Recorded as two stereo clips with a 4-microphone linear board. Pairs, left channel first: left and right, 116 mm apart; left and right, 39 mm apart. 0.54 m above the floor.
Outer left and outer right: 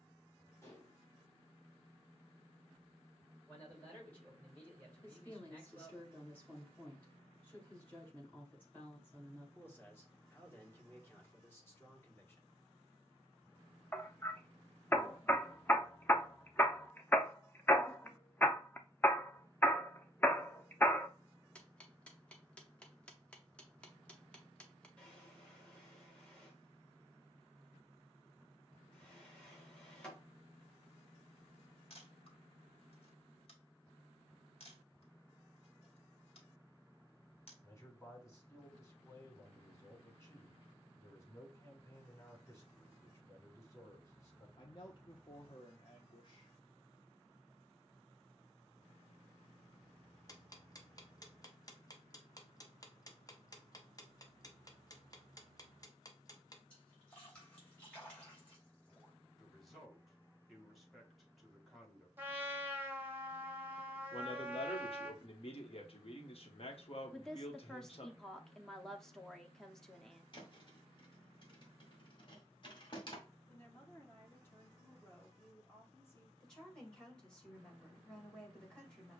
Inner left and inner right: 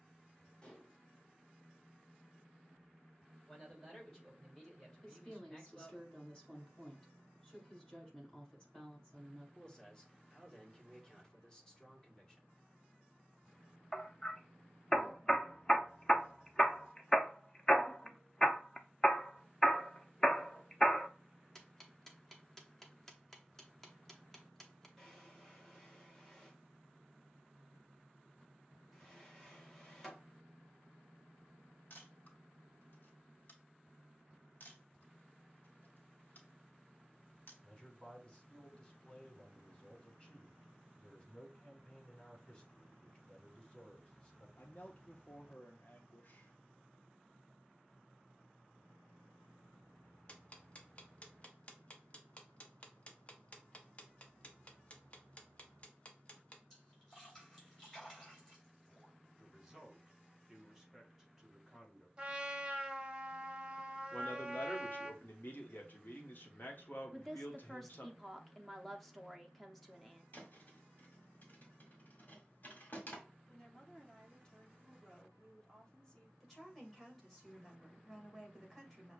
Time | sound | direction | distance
0.6 | dishes clattering | 25° left (ahead or behind) | 1.9 m
3.5 | a man speaking | 15° left (ahead or behind) | 2.5 m
5.0 | a woman speaking | 15° left (ahead or behind) | 3.5 m
9.6 | a man speaking | 20° left (ahead or behind) | 1.6 m
13.9 | hammering | 15° left (ahead or behind) | 0.6 m
21.6 | ticking | 10° left (ahead or behind) | 0.9 m
25.0 | a drawer | 10° left (ahead or behind) | 1.8 m
31.9 | a camera shutter | 55° left (ahead or behind) | 1.5 m
37.6 | a man speaking | 25° left (ahead or behind) | 3.5 m
44.6 | a man speaking | 40° left (ahead or behind) | 0.8 m
50.3 | ticking | 35° left (ahead or behind) | 0.8 m
56.7 | a splash | 10° left (ahead or behind) | 3 m
59.4 | a man speaking | centre (ahead or behind) | 2 m
62.2 | a trumpet | 20° right (ahead or behind) | 1.0 m
64.1 | a man speaking | 55° left (ahead or behind) | 1.3 m
67.1 | a woman speaking | 5° left (ahead or behind) | 0.7 m
70.3 | a thud | 45° left (ahead or behind) | 1.6 m
73.5 | a woman speaking | 20° left (ahead or behind) | 1.3 m
76.4 | a woman speaking | 10° left (ahead or behind) | 2 m